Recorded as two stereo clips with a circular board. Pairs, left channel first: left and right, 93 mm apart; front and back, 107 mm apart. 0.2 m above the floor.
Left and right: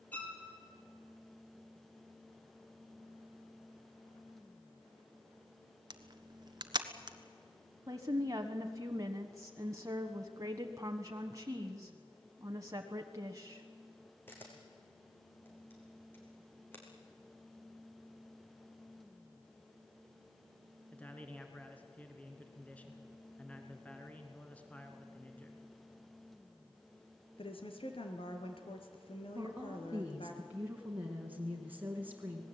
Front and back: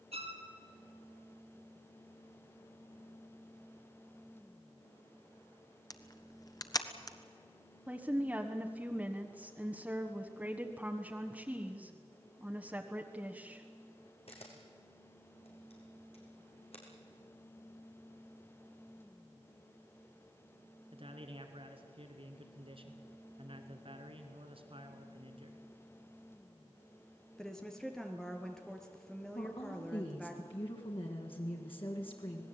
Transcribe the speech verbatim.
Place in the oven a few minutes and serve with grated Parmesan cheese on a separate dish. The dilating apparatus appeared to be in good condition, and neither the battery nor the spiral had been injured. But as Mister Dunbar went towards the familiar parlor at the back, beautiful meadows near the Soda Spring,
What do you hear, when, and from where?
0.1 s a violin: 160° left, 4 m
5.9 s a camera shutter: 55° right, 1.3 m
7.9 s a woman speaking: 110° right, 1.2 m
14.3 s a camera shutter: 20° left, 4.5 m
20.9 s a man speaking: 165° left, 2.5 m
27.4 s a woman speaking: 85° left, 3 m
29.4 s a woman speaking: 25° right, 3 m